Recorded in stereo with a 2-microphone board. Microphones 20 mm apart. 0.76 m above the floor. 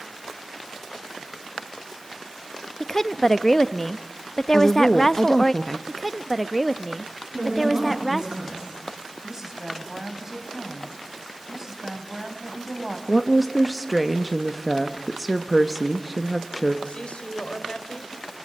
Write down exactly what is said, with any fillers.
He couldn't but agree with me, but there was that wrestle or he couldn't but agree with me, but there was that wrestle. Missus Van Brown is at home. Missus Van Brown hadn't a lot. What was there strange in the fact that Sir Percy should have chosen?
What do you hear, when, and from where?
2.8 s a woman speaking: 25° left (ahead or behind), 0.6 m
4.5 s a woman speaking: 25° left (ahead or behind), 0.6 m
5.9 s a woman speaking: 10° right (ahead or behind), 0.6 m
7.3 s a woman speaking: 45° right (ahead or behind), 10 m
9.2 s a woman speaking: 25° right (ahead or behind), 4 m
13.1 s a woman speaking: 5° right (ahead or behind), 1.1 m
16.9 s a man speaking: 80° left, 3 m